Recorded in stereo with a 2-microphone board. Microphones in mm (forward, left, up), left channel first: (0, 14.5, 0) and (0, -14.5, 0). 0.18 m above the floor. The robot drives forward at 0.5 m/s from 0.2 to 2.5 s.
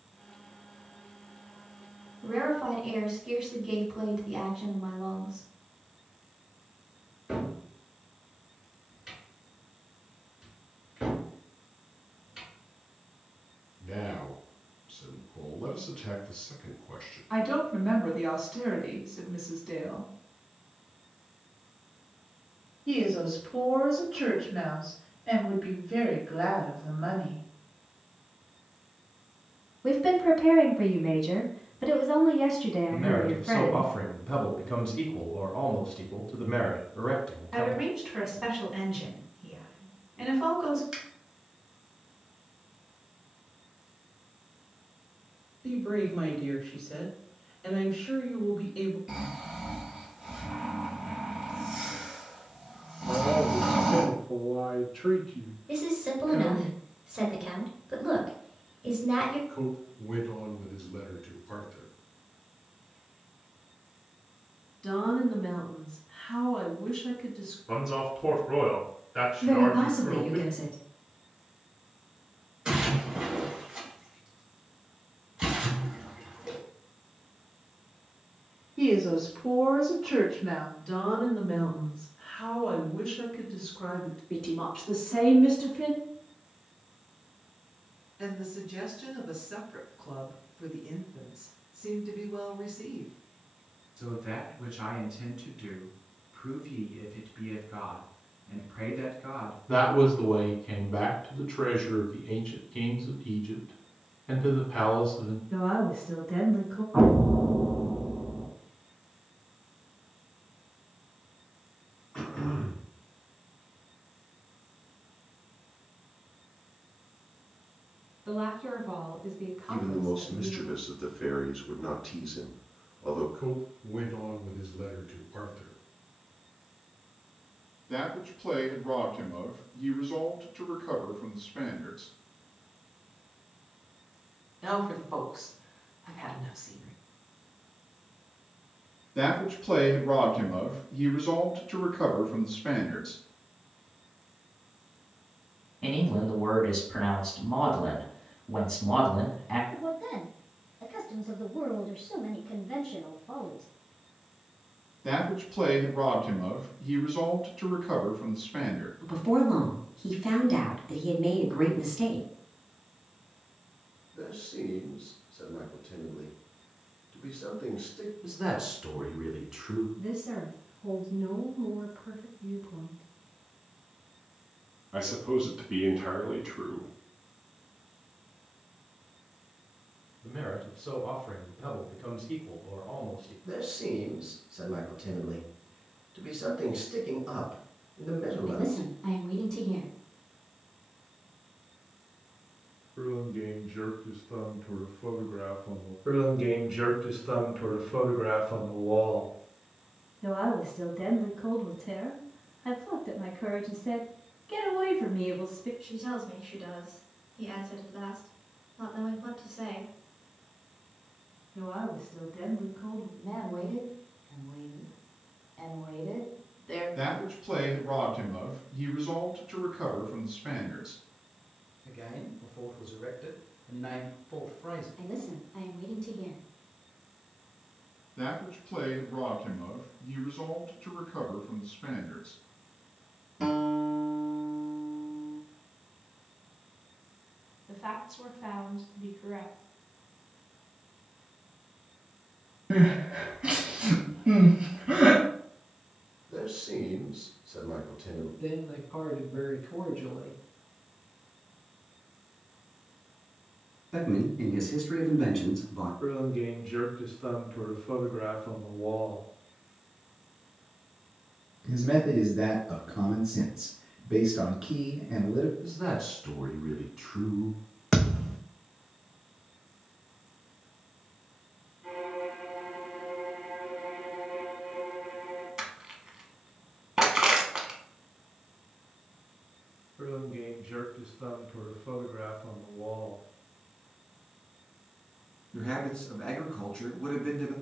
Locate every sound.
2.2 s a woman speaking: 20° right (ahead or behind), 1.4 m
7.3 s a cupboard door: 15° right (ahead or behind), 1.6 m
13.8 s a man speaking: 30° left (ahead or behind), 1.5 m
17.3 s a woman speaking: 10° right (ahead or behind), 1.3 m
22.9 s a woman speaking: 5° right (ahead or behind), 1.9 m
29.8 s a woman speaking: 5° left (ahead or behind), 1.1 m
32.9 s a man speaking: 25° left (ahead or behind), 1.2 m
37.5 s a woman speaking: 15° right (ahead or behind), 1.7 m
40.9 s a finger snap: 25° right (ahead or behind), 1.7 m
45.6 s a woman speaking: 10° left (ahead or behind), 1.8 m
49.1 s snoring: 10° right (ahead or behind), 1.5 m
53.1 s a man speaking: 10° left (ahead or behind), 1.5 m
55.7 s a woman speaking: 15° right (ahead or behind), 1.8 m
59.5 s a man speaking: 10° left (ahead or behind), 1.7 m
64.8 s a woman speaking: 20° left (ahead or behind), 1.0 m
67.7 s a man speaking: 10° right (ahead or behind), 2 m
69.4 s a woman speaking: 25° left (ahead or behind), 1.1 m
72.7 s a splash: 20° right (ahead or behind), 1.7 m
78.8 s a woman speaking: centre (ahead or behind), 1.7 m
80.8 s a woman speaking: 20° left (ahead or behind), 1.9 m
84.3 s a woman speaking: 10° left (ahead or behind), 1.8 m
88.2 s a woman speaking: 20° right (ahead or behind), 2 m
94.0 s a man speaking: 10° right (ahead or behind), 1.8 m
99.7 s a man speaking: 25° left (ahead or behind), 1.3 m
105.5 s a woman speaking: 5° left (ahead or behind), 1.9 m
106.9 s an explosion: 10° right (ahead or behind), 0.8 m
112.1 s throat clearing: 25° left (ahead or behind), 1.6 m
118.2 s a woman speaking: 25° right (ahead or behind), 1.6 m
119.7 s a man speaking: 5° left (ahead or behind), 1.7 m
123.3 s a man speaking: 15° right (ahead or behind), 1.2 m
127.9 s a man speaking: 5° left (ahead or behind), 1.1 m
134.6 s a woman speaking: 15° right (ahead or behind), 1.2 m
139.2 s a man speaking: 10° left (ahead or behind), 1.2 m
145.8 s a man speaking: 20° left (ahead or behind), 1.0 m
149.7 s a woman speaking: 10° left (ahead or behind), 1.0 m
155.0 s a man speaking: 5° right (ahead or behind), 1.0 m
159.0 s a woman speaking: 5° right (ahead or behind), 1.1 m
164.1 s a man speaking: 25° left (ahead or behind), 1.5 m
168.2 s a man speaking: 20° right (ahead or behind), 1.1 m
170.0 s a woman speaking: 30° right (ahead or behind), 1.4 m
174.9 s a man speaking: 20° right (ahead or behind), 1.9 m
180.2 s a man speaking: 25° left (ahead or behind), 1.7 m
183.4 s a man speaking: 20° right (ahead or behind), 1.5 m
188.5 s a woman speaking: 20° left (ahead or behind), 2 m
193.0 s a man speaking: centre (ahead or behind), 1.8 m
196.1 s a man speaking: 10° right (ahead or behind), 1.4 m
200.2 s a woman speaking: 5° left (ahead or behind), 1.0 m
205.8 s a woman speaking: 15° right (ahead or behind), 2.0 m
211.6 s a woman speaking: 35° left (ahead or behind), 1.6 m
213.2 s a woman speaking: 25° left (ahead or behind), 1.1 m
216.9 s a man speaking: 20° right (ahead or behind), 1.5 m
221.8 s a man speaking: 25° left (ahead or behind), 1.8 m
225.0 s a woman speaking: 30° left (ahead or behind), 1.1 m
228.2 s a man speaking: 40° left (ahead or behind), 1.4 m
233.4 s a guitar: centre (ahead or behind), 1.1 m
237.7 s a woman speaking: 10° right (ahead or behind), 1.1 m
242.7 s crying: 35° right (ahead or behind), 1.4 m
246.3 s a man speaking: 20° right (ahead or behind), 1.3 m
248.4 s a man speaking: 40° left (ahead or behind), 1.4 m
253.9 s a man speaking: 10° left (ahead or behind), 1.5 m
256.0 s a man speaking: 10° left (ahead or behind), 1.4 m
261.6 s a man speaking: 15° right (ahead or behind), 2 m
265.6 s a man speaking: 5° right (ahead or behind), 1.4 m
267.9 s a thud: 10° left (ahead or behind), 0.5 m
271.8 s a violin: centre (ahead or behind), 1.9 m
275.6 s crushing: 25° right (ahead or behind), 0.7 m
280.0 s a man speaking: 30° right (ahead or behind), 1.2 m
285.5 s a man speaking: 30° left (ahead or behind), 1.9 m